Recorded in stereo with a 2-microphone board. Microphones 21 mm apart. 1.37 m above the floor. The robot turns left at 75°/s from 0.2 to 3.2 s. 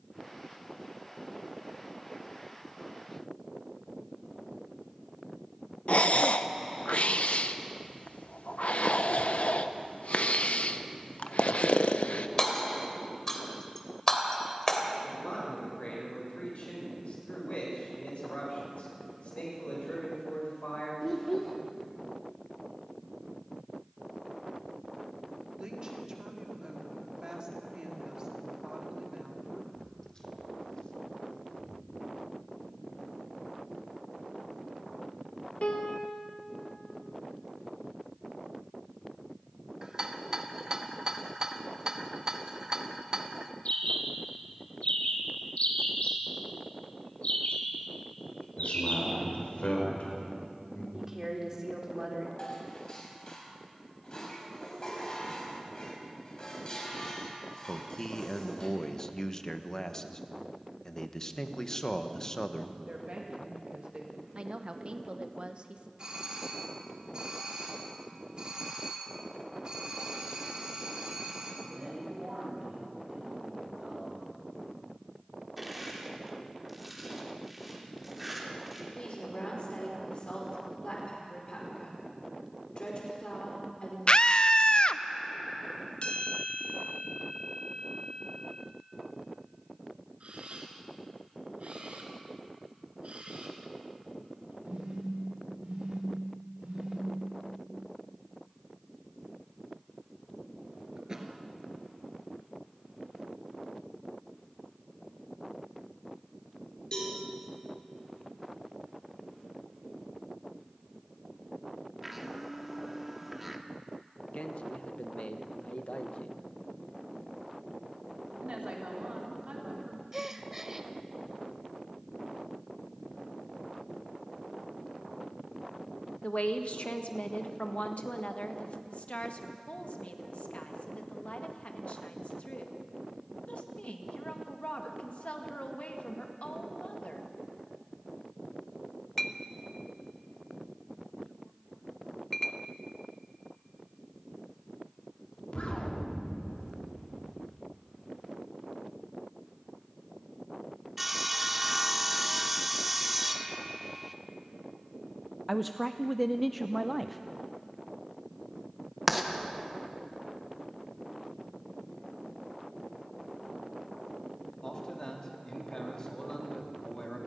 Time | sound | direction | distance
5.9 | breathing | 85° left | 0.8 m
12.4 | hammering | 25° left (ahead or behind) | 3 m
15.0 | a man speaking | 70° left (ahead or behind) | 7 m
21.0 | a child speaking | 15° left (ahead or behind) | 1.6 m
25.6 | a woman speaking | 35° right (ahead or behind) | 3.5 m
29.7 | footsteps | 25° left (ahead or behind) | 2.5 m
35.6 | a piano | 80° left | 2.5 m
39.8 | a rattle | 35° right (ahead or behind) | 1.5 m
43.6 | a bird | 80° left | 3.5 m
48.6 | a man speaking | 85° left | 5.5 m
50.9 | a woman speaking | 25° right (ahead or behind) | 4.5 m
52.4 | dishes clattering | 40° left (ahead or behind) | 6.5 m
57.7 | a man speaking | 30° left (ahead or behind) | 1.2 m
62.9 | a woman speaking | 65° right (ahead or behind) | 1.8 m
64.3 | a woman speaking | 55° right (ahead or behind) | 1.4 m
66.0 | a doorbell | 40° right (ahead or behind) | 4.5 m
71.6 | a man speaking | 40° right (ahead or behind) | 10 m
75.6 | crushing | 5° right (ahead or behind) | 3.5 m
79.0 | a woman speaking | 55° left (ahead or behind) | 5.5 m
84.1 | a scream | 50° left (ahead or behind) | 0.7 m
86.0 | a bell | 60° left (ahead or behind) | 2 m
90.2 | a camera shutter | 75° right (ahead or behind) | 4 m
94.6 | a phone buzzing | 80° right | 6 m
101.0 | a thud | 30° right (ahead or behind) | 2.5 m
106.9 | a cowbell | 40° left (ahead or behind) | 9 m
112.0 | a blender | 10° right (ahead or behind) | 1.6 m
114.3 | a man speaking | 75° left (ahead or behind) | 1.1 m
118.4 | a woman speaking | 75° right (ahead or behind) | 4 m
120.1 | a gasp | 20° right (ahead or behind) | 1.2 m
126.2 | a woman speaking | 80° left | 1.6 m
128.9 | a woman speaking | 85° left | 1.7 m
133.5 | a woman speaking | 80° left | 2 m
139.2 | a clink | 10° left (ahead or behind) | 1.0 m
145.5 | an explosion | 75° left (ahead or behind) | 3.5 m
151.0 | sawing | 10° right (ahead or behind) | 1.2 m
155.5 | a man speaking | centre (ahead or behind) | 0.5 m
159.1 | writing | 10° right (ahead or behind) | 1.5 m
164.6 | a man speaking | 35° left (ahead or behind) | 3.5 m